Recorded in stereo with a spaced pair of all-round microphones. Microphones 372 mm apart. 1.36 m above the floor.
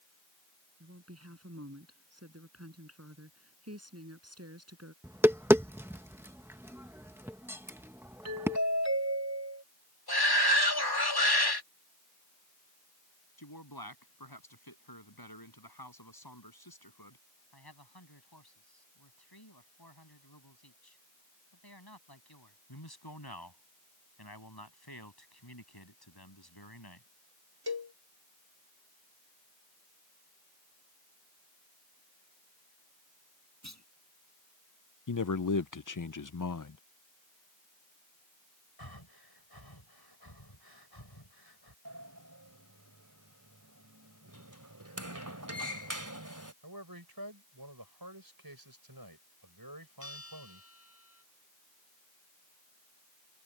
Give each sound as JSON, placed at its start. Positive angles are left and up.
{"t": 0.8, "sound": "a woman speaking", "side_deg": -40}
{"t": 5.0, "sound": "tapping", "side_deg": -5}
{"t": 8.2, "sound": "a doorbell", "side_deg": -45}
{"t": 10.1, "sound": "a shout", "side_deg": 80}
{"t": 13.4, "sound": "a man speaking", "side_deg": 75}
{"t": 17.5, "sound": "a man speaking", "side_deg": 80}
{"t": 22.7, "sound": "a man speaking", "side_deg": 80}
{"t": 27.7, "sound": "a cowbell", "side_deg": -80}
{"t": 33.6, "sound": "a clunk", "side_deg": -45}
{"t": 35.1, "sound": "a man speaking", "side_deg": 55}
{"t": 38.8, "sound": "breathing", "side_deg": 85}
{"t": 41.9, "sound": "a sliding door", "side_deg": -55}
{"t": 46.6, "sound": "a man speaking", "side_deg": -70}
{"t": 50.0, "sound": "a bell", "side_deg": 40}